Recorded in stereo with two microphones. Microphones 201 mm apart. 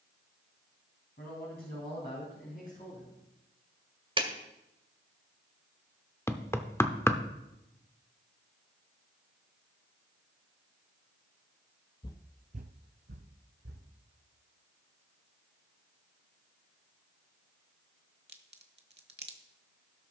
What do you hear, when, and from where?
1.2 s a man speaking: 55° left (ahead or behind), 3 m; by 3.2 s 40° left (ahead or behind), 4.5 m
4.2 s a clap: 25° right (ahead or behind), 1.5 m
6.3 s knocking: 15° left (ahead or behind), 0.6 m
12.0 s footsteps: 25° left (ahead or behind), 0.7 m; by 13.9 s 65° right (ahead or behind), 2 m
18.3 s a crack: 55° right (ahead or behind), 1.1 m